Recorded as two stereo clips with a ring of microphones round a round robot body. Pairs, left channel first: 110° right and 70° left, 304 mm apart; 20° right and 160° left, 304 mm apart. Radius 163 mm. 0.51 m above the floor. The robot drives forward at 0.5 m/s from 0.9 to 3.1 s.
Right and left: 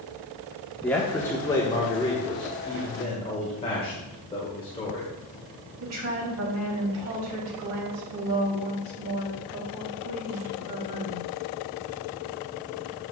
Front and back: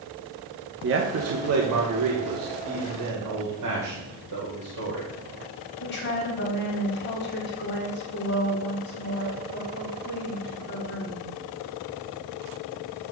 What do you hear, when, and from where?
0.8 s a man speaking: 165° left, 0.8 m; by 5.1 s 175° left, 1.7 m
5.8 s a woman speaking: 30° left, 2.5 m